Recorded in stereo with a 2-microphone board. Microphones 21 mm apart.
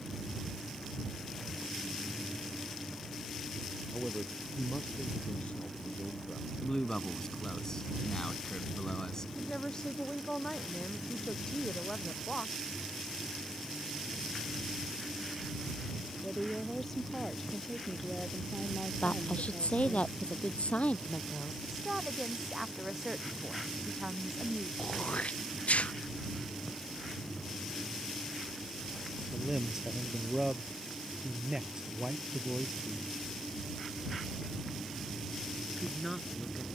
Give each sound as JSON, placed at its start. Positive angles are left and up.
{"t": 3.9, "sound": "a man speaking", "side_deg": 55}
{"t": 6.6, "sound": "a man speaking", "side_deg": 30}
{"t": 9.3, "sound": "a woman speaking", "side_deg": 25}
{"t": 16.2, "sound": "a woman speaking", "side_deg": 5}
{"t": 19.0, "sound": "a woman speaking", "side_deg": 75}
{"t": 21.6, "sound": "a woman speaking", "side_deg": -25}
{"t": 24.8, "sound": "throat clearing", "side_deg": 85}
{"t": 29.3, "sound": "a man speaking", "side_deg": -40}
{"t": 35.7, "sound": "a woman speaking", "side_deg": -5}